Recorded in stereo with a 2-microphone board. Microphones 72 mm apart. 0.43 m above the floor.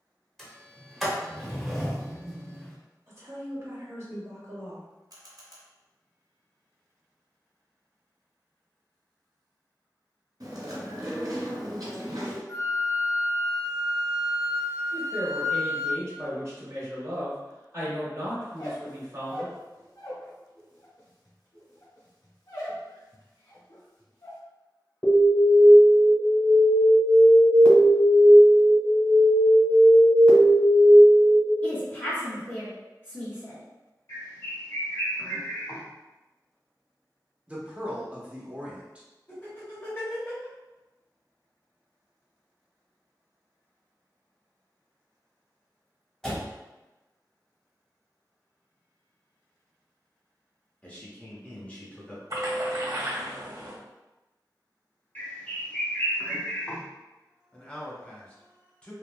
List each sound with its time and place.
0.4 s a sliding door: centre (ahead or behind), 0.9 m
3.1 s a woman speaking: 35° right (ahead or behind), 1.5 m
5.1 s a camera shutter: 60° right (ahead or behind), 0.9 m
10.4 s chewing: 60° right (ahead or behind), 1.1 m
12.5 s a flute: 45° left (ahead or behind), 0.8 m
14.9 s a woman speaking: 30° right (ahead or behind), 1.5 m
18.5 s a squeak: 65° left (ahead or behind), 1.5 m
25.0 s an alarm: 20° left (ahead or behind), 0.9 m
31.6 s a woman speaking: 25° left (ahead or behind), 0.9 m
34.1 s a bird: 40° left (ahead or behind), 0.8 m
37.5 s a man speaking: 15° right (ahead or behind), 0.7 m
39.3 s laughter: 25° left (ahead or behind), 1.6 m
46.2 s a door slam: 5° left (ahead or behind), 1.2 m
50.8 s a man speaking: 20° left (ahead or behind), 0.9 m
52.3 s a splash: 50° right (ahead or behind), 1.2 m
55.1 s a bird: 25° left (ahead or behind), 0.7 m
57.5 s a man speaking: 15° left (ahead or behind), 0.9 m